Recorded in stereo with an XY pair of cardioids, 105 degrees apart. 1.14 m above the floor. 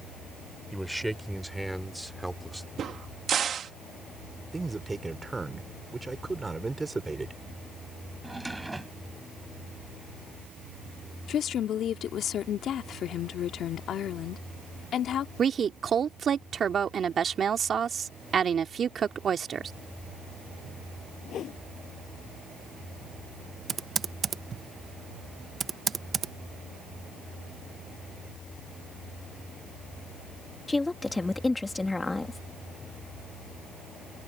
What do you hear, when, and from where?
0.7 s a man speaking: 5° right; by 2.7 s straight ahead
2.8 s a crack: 55° right
4.5 s a man speaking: 20° right
8.2 s a drawer: 10° right
11.3 s a woman speaking: 65° left
15.4 s a woman speaking: 45° right
21.2 s a whoosh: 65° left
23.7 s typing on a keyboard: 40° right
30.7 s a woman speaking: 20° left